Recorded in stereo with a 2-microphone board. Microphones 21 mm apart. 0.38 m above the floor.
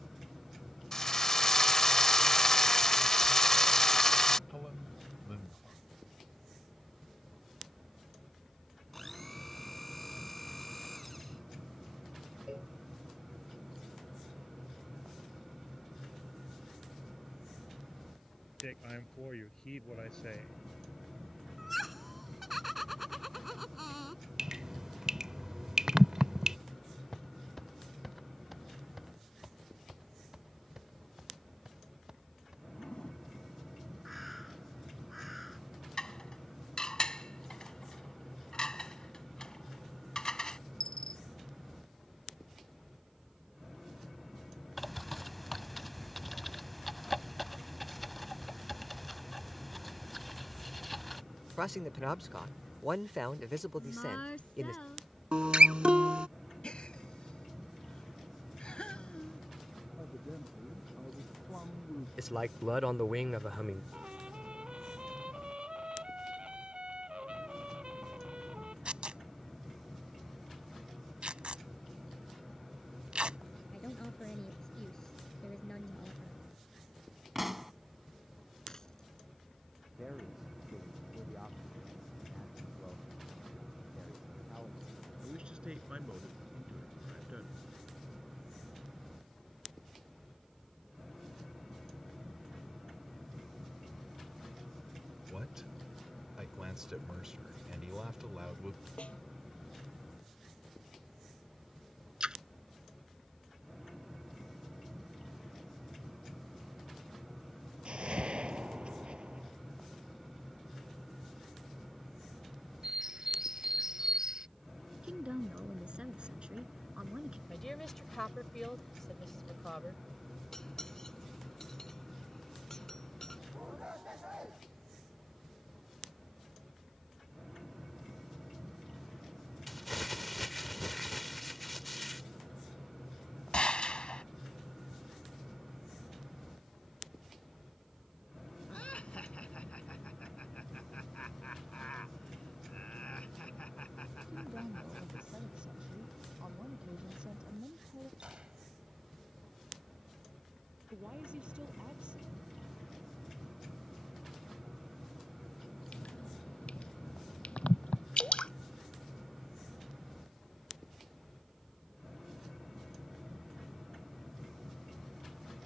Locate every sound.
0.9 s a drill: 25° left (ahead or behind)
4.5 s a man speaking: 5° left (ahead or behind)
8.9 s a blender: 10° left (ahead or behind)
12.5 s a cowbell: 45° right (ahead or behind)
18.6 s a man speaking: 30° left (ahead or behind)
21.6 s laughter: 5° right (ahead or behind)
24.4 s dripping: 30° right (ahead or behind)
27.1 s footsteps: 25° left (ahead or behind); by 32.6 s 35° right (ahead or behind)
32.7 s a zipper: 60° left (ahead or behind)
34.0 s a bird: 5° right (ahead or behind)
36.0 s dishes clattering: 40° left (ahead or behind)
40.8 s a dropped coin: 55° left (ahead or behind)
44.8 s a bird: 5° left (ahead or behind)
51.6 s a man speaking: 10° right (ahead or behind)
53.8 s a woman speaking: 75° left (ahead or behind)
55.3 s a guitar: 60° right (ahead or behind)
56.6 s a gasp: 55° left (ahead or behind)
60.0 s a man speaking: centre (ahead or behind)
62.2 s a man speaking: 15° right (ahead or behind)
63.9 s a trumpet: 60° right (ahead or behind)
68.8 s tearing paper: 65° right (ahead or behind)
73.7 s a woman speaking: 25° left (ahead or behind)
77.3 s a pop: 10° right (ahead or behind)
78.7 s a dropped coin: 35° left (ahead or behind)
80.0 s a man speaking: 15° right (ahead or behind)
85.2 s a man speaking: 50° right (ahead or behind)
95.3 s a man speaking: 30° right (ahead or behind)
99.0 s a snare drum: 75° left (ahead or behind)
102.2 s a splash: 45° right (ahead or behind)
107.8 s a whoosh: 60° right (ahead or behind)
112.8 s a bird: 40° right (ahead or behind)
115.0 s a woman speaking: 55° right (ahead or behind)
117.5 s a woman speaking: 15° left (ahead or behind)
120.5 s cutlery clinking: 25° left (ahead or behind)
123.5 s a shout: 45° right (ahead or behind)
129.7 s crumpling: 5° left (ahead or behind)
133.5 s a gunshot: 55° left (ahead or behind)
138.7 s laughter: 75° left (ahead or behind)
144.3 s a woman speaking: 50° right (ahead or behind)
148.2 s a gunshot: 60° right (ahead or behind)
150.9 s a woman speaking: 60° right (ahead or behind)
155.9 s dripping: 75° left (ahead or behind)
158.2 s dripping: 70° left (ahead or behind)